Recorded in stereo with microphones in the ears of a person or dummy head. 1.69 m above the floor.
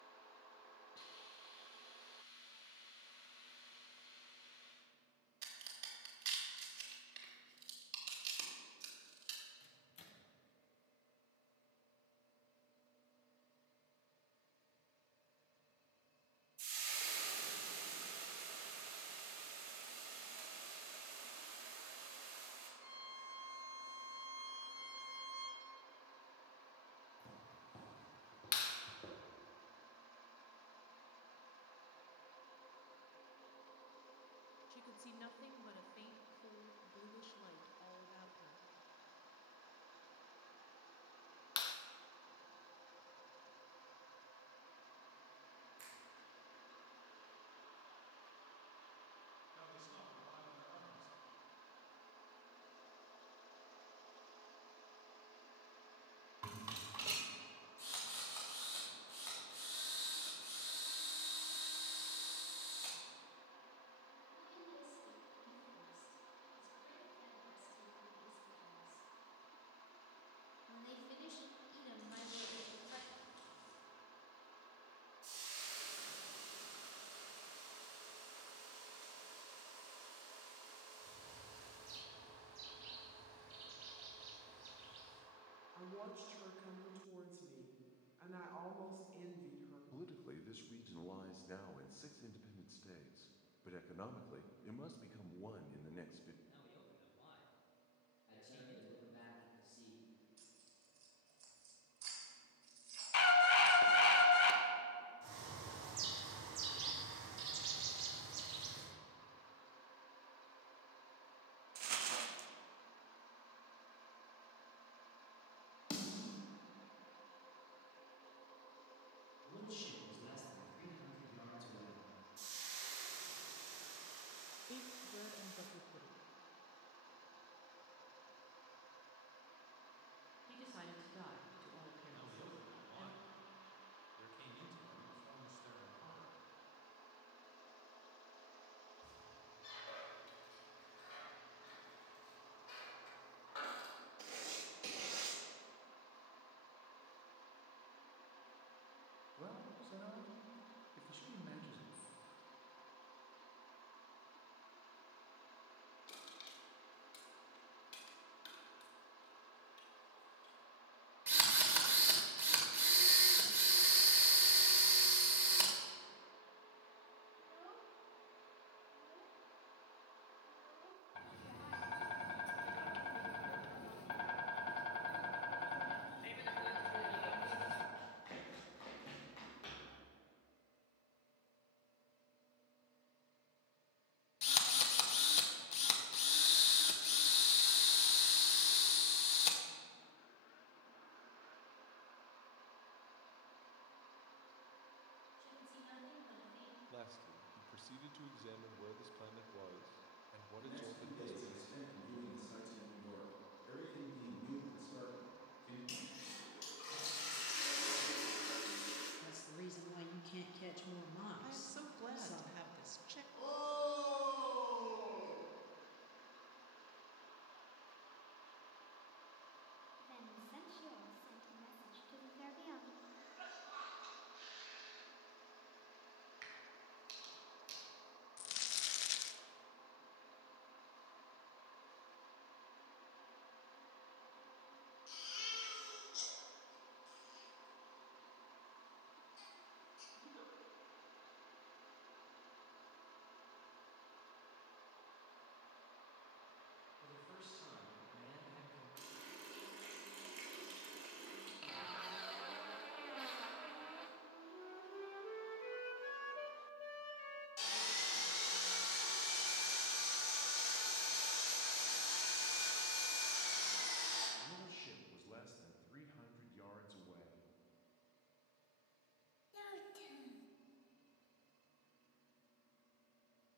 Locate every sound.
0.9 s a hiss: 20° left (ahead or behind), 1.1 m
5.4 s a crack: 55° right (ahead or behind), 2 m
9.6 s a microwave: 30° left (ahead or behind), 0.9 m
16.6 s frying: 40° right (ahead or behind), 2.0 m
22.8 s a violin: 15° left (ahead or behind), 1.9 m
27.2 s footsteps: 40° left (ahead or behind), 3 m; by 29.2 s 15° left (ahead or behind), 1.9 m
28.5 s a clap: 45° left (ahead or behind), 1.2 m
34.7 s a woman speaking: 50° left (ahead or behind), 0.6 m
41.6 s a clap: 25° left (ahead or behind), 0.6 m
45.8 s a finger snap: 35° right (ahead or behind), 3 m
49.5 s a man speaking: 80° right, 2.5 m
56.4 s a rattle: 20° right (ahead or behind), 2.0 m
57.8 s a drill: 15° left (ahead or behind), 2.5 m
64.3 s a woman speaking: 85° left, 4 m
70.7 s a woman speaking: 75° left (ahead or behind), 1.4 m
72.0 s a splash: 20° left (ahead or behind), 1.1 m
75.2 s frying: 80° right, 5 m
81.0 s a bird: 45° right (ahead or behind), 2.5 m
85.8 s a woman speaking: 10° right (ahead or behind), 1.5 m
89.9 s a man speaking: 15° left (ahead or behind), 0.7 m
96.5 s a man speaking: 40° left (ahead or behind), 1.4 m
98.3 s a man speaking: 65° left (ahead or behind), 2.5 m
100.4 s tearing paper: 55° right (ahead or behind), 2.5 m
103.1 s a scream: 60° left (ahead or behind), 1.2 m
105.2 s a bird: 65° right (ahead or behind), 1.6 m
111.8 s crumpling: 45° right (ahead or behind), 0.8 m
115.9 s a snare drum: 30° left (ahead or behind), 1.7 m
119.4 s a man speaking: 70° left (ahead or behind), 4.5 m
122.4 s frying: 80° right, 2 m
124.7 s a woman speaking: 35° left (ahead or behind), 0.6 m
130.5 s a woman speaking: centre (ahead or behind), 1.2 m
132.1 s a man speaking: 85° right, 2 m
139.0 s a squeak: 75° left (ahead or behind), 4.5 m
144.2 s writing: 45° right (ahead or behind), 1.7 m
149.4 s a man speaking: 20° right (ahead or behind), 1.4 m
151.9 s a bird: 40° left (ahead or behind), 1.4 m
156.1 s crushing: 30° left (ahead or behind), 1.8 m
161.3 s a drill: 15° right (ahead or behind), 1.6 m
167.4 s a child speaking: 15° right (ahead or behind), 0.7 m
171.2 s tapping: 30° left (ahead or behind), 0.9 m
177.9 s running footsteps: 40° left (ahead or behind), 3.5 m; by 180.0 s 25° left (ahead or behind), 4.5 m
184.4 s a drill: 30° left (ahead or behind), 0.9 m
195.4 s a woman speaking: 70° right (ahead or behind), 5 m
196.9 s a man speaking: 45° right (ahead or behind), 0.7 m
200.6 s a man speaking: 55° left (ahead or behind), 4.5 m
205.9 s a toilet flushing: 55° left (ahead or behind), 4 m
209.2 s a woman speaking: 45° left (ahead or behind), 1.3 m
211.4 s a woman speaking: 50° right (ahead or behind), 1.0 m
213.3 s a shout: 65° left (ahead or behind), 4.5 m
220.0 s a woman speaking: 5° left (ahead or behind), 0.9 m
223.0 s a cough: 40° right (ahead or behind), 3.5 m
226.4 s a crack: 55° right (ahead or behind), 3 m
228.4 s crumpling: 65° left (ahead or behind), 0.6 m
235.1 s a baby crying: 75° left (ahead or behind), 2.5 m
240.2 s a giggle: 45° right (ahead or behind), 2.0 m
247.0 s a man speaking: 5° left (ahead or behind), 3 m
249.0 s a running tap: 30° right (ahead or behind), 2 m
251.6 s a zipper: 10° right (ahead or behind), 1.3 m
254.2 s a flute: 35° left (ahead or behind), 1.5 m
257.6 s sawing: 85° left, 4.5 m
264.4 s a man speaking: 25° left (ahead or behind), 1.2 m
269.5 s a child speaking: 60° left (ahead or behind), 1.0 m